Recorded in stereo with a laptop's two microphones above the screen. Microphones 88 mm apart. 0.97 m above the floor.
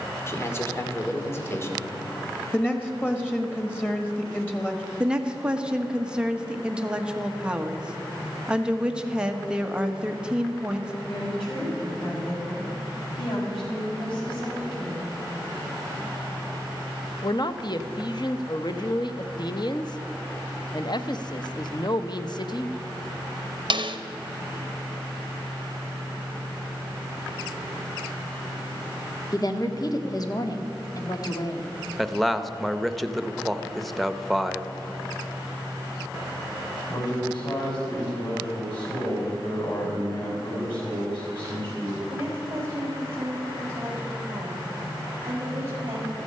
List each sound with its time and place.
0.3 s a man speaking: 30° left (ahead or behind), 2.5 m
2.5 s a woman speaking: 25° left (ahead or behind), 1.1 m
5.0 s a woman speaking: 10° right (ahead or behind), 1.5 m
11.1 s a woman speaking: 75° left (ahead or behind), 6 m
17.2 s a man speaking: 55° left (ahead or behind), 0.7 m
23.7 s a snare drum: 65° right (ahead or behind), 0.9 m
29.3 s a woman speaking: 45° left (ahead or behind), 1.7 m
32.0 s a man speaking: centre (ahead or behind), 0.6 m
36.9 s a man speaking: 55° left (ahead or behind), 6 m
42.1 s a woman speaking: 30° right (ahead or behind), 6.5 m